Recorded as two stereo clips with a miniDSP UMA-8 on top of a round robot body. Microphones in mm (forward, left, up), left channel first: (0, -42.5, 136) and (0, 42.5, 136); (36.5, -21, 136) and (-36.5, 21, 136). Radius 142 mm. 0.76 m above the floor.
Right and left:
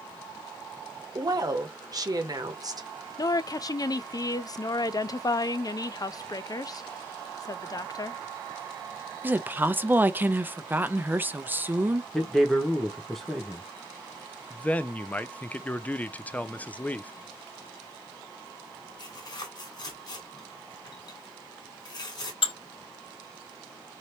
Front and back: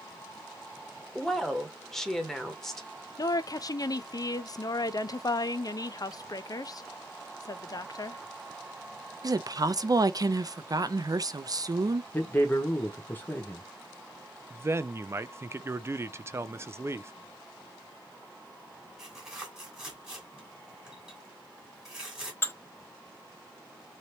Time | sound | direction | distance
1.1 | a woman speaking | 55° left | 1.2 m
3.2 | a woman speaking | 60° right | 0.6 m
9.2 | a woman speaking | 150° left | 0.7 m
12.1 | a man speaking | 5° right | 1.1 m
14.5 | a man speaking | 160° right | 0.5 m
19.0 | tearing paper | 125° right | 1.7 m
22.4 | dishes clattering | 95° right | 0.9 m